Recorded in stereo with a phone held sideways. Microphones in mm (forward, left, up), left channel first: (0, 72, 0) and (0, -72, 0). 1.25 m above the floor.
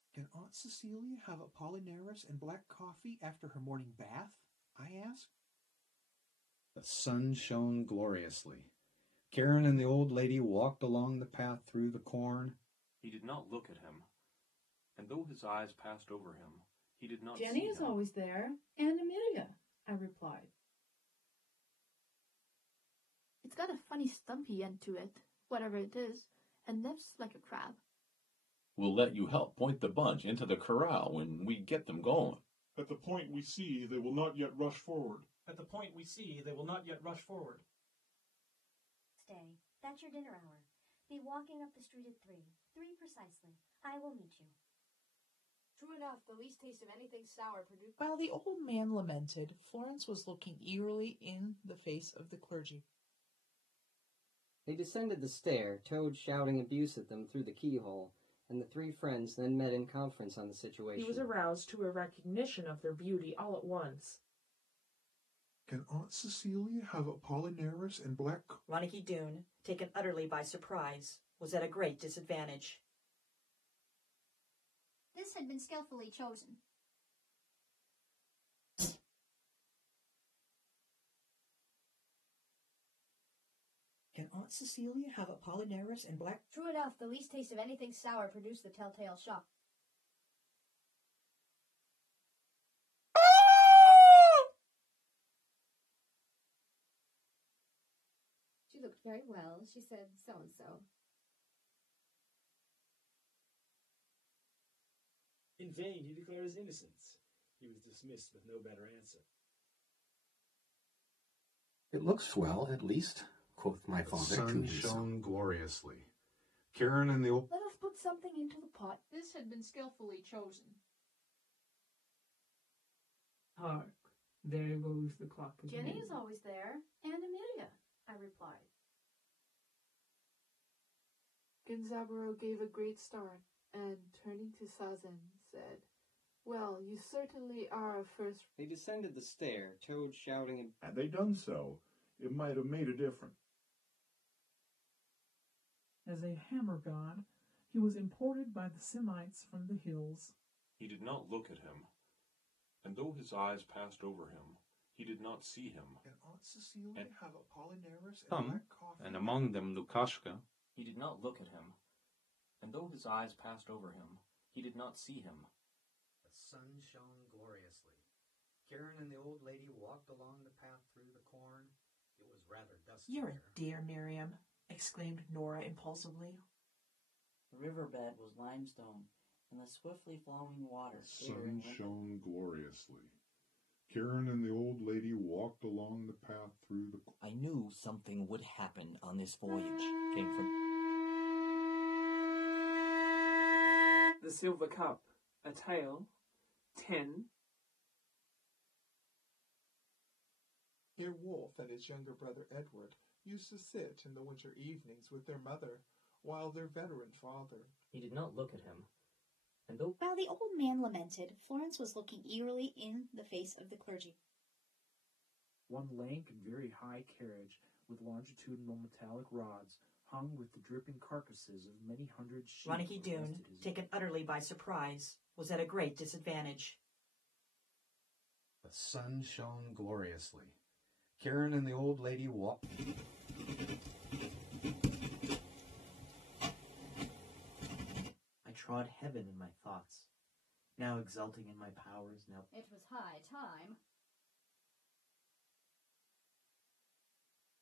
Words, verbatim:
Did Aunt Cecilia have Apollinaris and black coffee after her morning bath? I asked. The sun shone gloriously. Karen and the old lady walked along the path through the corn. He did not look at him, and though his eyes passed over him, he did not Jenny see is him. Always there, and Amelia, I replied. It's got a funny stumpy end to it, whatever it is, and nips like a crab. We'll let you help point the bunch into the corral when we get them going. At the point we see, they will not yet rush forward. At the point we see, they will not yet rush forward. Stay. That's your dinner hour. Be walking up the street at three. Three precisely. I will meet you. True enough, the least taste of anything sour produced... While the old man lamented, Florence was looking eagerly in the face of the clergy. They descended the stair, Toad shouting abuse at them through the keyhole, and the three friends then met in conference on the situation. He was aroused to a recognition of their beauty all at once. Can Aunt Cecilia have Apollinaris and black... Ronicky Doone, taken utterly by surprise, was at a great disadvantage. This had been skillfully chosen. Can Aunt Cecilia have Apollinaris and black... True enough, the least taste of anything sour produced the telltale shock. She looked very well. She said so-and-so. In vain he declared his innocence. He was dismissed with no better answer. It looks well, at least, quoth my father. The sun shone gloriously. Karen and the old... Let us put something into the pot. This had been skillfully chosen. Hark, there goes the clock again. Jenny is always there, and Amelia, I replied. Gonzaburo gave a great start, and turning to Sazin, said, Well, you certainly are a first... They descended the stair, Toad shouting and... Had they done so, it might have made a difference. As a hammer god, he was imported by the Semites from the hills. He did not look at him, and though his eyes passed over him, he did not see him. And Aunt Cecilia and have Apollinaris and some, black coffee. And among them Lukashka. He did not look at him, and though his eyes passed over him, he did not see him. The sun shone gloriously. Karen and the old lady walked along the path through the corn. It was rather dusty. You're a dear, Miriam, exclaimed Nora impulsively. The riverbed was limestone, and the swiftly flowing water... The sun shone gloriously. Karen and the old lady walked along the path through the... I knew something would happen on this voyage, came from... The Silver Cup, a tale, ten. Here Wolfe and his younger brother Edward used to sit in the winter evenings with their mother, while their veteran father... He did not look at him. And though... While the old man lamented, Florence was looking eagerly in the face of the clergy. One lank and very high carriage, with longitudinal metallic rods, hung with the dripping carcasses of many hundred sheep... Ronicky Doone, taken utterly by surprise, was at a great disadvantage. The sun shone gloriously. Karen and the old lady walked... I trod heaven in my thoughts, now exulting in my powers, now... It was high time.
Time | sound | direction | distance
0.1 | a man speaking | 45° right (ahead or behind) | 0.6 m
6.8 | a man speaking | 50° left (ahead or behind) | 0.8 m
13.0 | a man speaking | 10° left (ahead or behind) | 1.2 m
17.4 | a woman speaking | 70° left (ahead or behind) | 1.1 m
23.4 | a woman speaking | 15° left (ahead or behind) | 0.7 m
28.8 | a man speaking | 45° left (ahead or behind) | 0.8 m
32.8 | a man speaking | 50° right (ahead or behind) | 1.7 m
35.5 | a man speaking | 30° right (ahead or behind) | 3.5 m
39.2 | a woman speaking | 10° right (ahead or behind) | 3.5 m
45.8 | a woman speaking | 30° right (ahead or behind) | 3 m
48.0 | a woman speaking | 40° left (ahead or behind) | 0.6 m
54.7 | a man speaking | 35° right (ahead or behind) | 0.5 m
61.0 | a woman speaking | 15° left (ahead or behind) | 1.4 m
65.7 | a man speaking | 5° right (ahead or behind) | 1.4 m
68.7 | a man speaking | 5° right (ahead or behind) | 2 m
75.2 | a woman speaking | 20° left (ahead or behind) | 1.7 m
78.8 | a whoosh | 35° right (ahead or behind) | 1.8 m
84.2 | a man speaking | 55° left (ahead or behind) | 0.8 m
86.5 | a woman speaking | 30° right (ahead or behind) | 2.5 m
93.2 | a scream | 15° right (ahead or behind) | 0.6 m
98.7 | a woman speaking | 35° right (ahead or behind) | 1.9 m
105.6 | a man speaking | 35° right (ahead or behind) | 3.5 m
111.9 | a man speaking | 30° right (ahead or behind) | 0.8 m
114.0 | a man speaking | 10° right (ahead or behind) | 3.5 m
117.5 | a woman speaking | 10° left (ahead or behind) | 1.5 m
119.1 | a woman speaking | 10° left (ahead or behind) | 2.0 m
123.6 | a woman speaking | 5° left (ahead or behind) | 1.7 m
125.7 | a woman speaking | 30° right (ahead or behind) | 3.5 m
131.7 | a woman speaking | 20° right (ahead or behind) | 3 m
138.6 | a man speaking | 55° left (ahead or behind) | 0.9 m
140.8 | a man speaking | 15° right (ahead or behind) | 1.5 m
146.1 | a woman speaking | 15° right (ahead or behind) | 1.8 m
150.8 | a man speaking | 45° right (ahead or behind) | 1.4 m
156.0 | a man speaking | 10° right (ahead or behind) | 2.5 m
158.3 | a man speaking | 5° left (ahead or behind) | 0.7 m
160.8 | a man speaking | 25° left (ahead or behind) | 1.4 m
166.2 | a man speaking | 30° right (ahead or behind) | 3.5 m
173.1 | a woman speaking | 10° left (ahead or behind) | 2 m
177.5 | a man speaking | 55° left (ahead or behind) | 1.1 m
180.9 | a man speaking | 65° left (ahead or behind) | 0.6 m
187.2 | a man speaking | 40° left (ahead or behind) | 0.6 m
189.5 | a flute | 35° right (ahead or behind) | 1.2 m
194.2 | a woman speaking | 25° right (ahead or behind) | 2.5 m
201.0 | a woman speaking | 35° left (ahead or behind) | 1.1 m
207.9 | a man speaking | 20° right (ahead or behind) | 3.5 m
210.0 | a woman speaking | 50° right (ahead or behind) | 0.8 m
215.7 | a man speaking | 20° right (ahead or behind) | 2 m
222.7 | a man speaking | 10° right (ahead or behind) | 2 m
228.6 | a man speaking | 30° right (ahead or behind) | 1.1 m
232.6 | writing | 45° right (ahead or behind) | 1.0 m
238.4 | a man speaking | 10° right (ahead or behind) | 2.5 m
242.5 | a woman speaking | 20° left (ahead or behind) | 1.1 m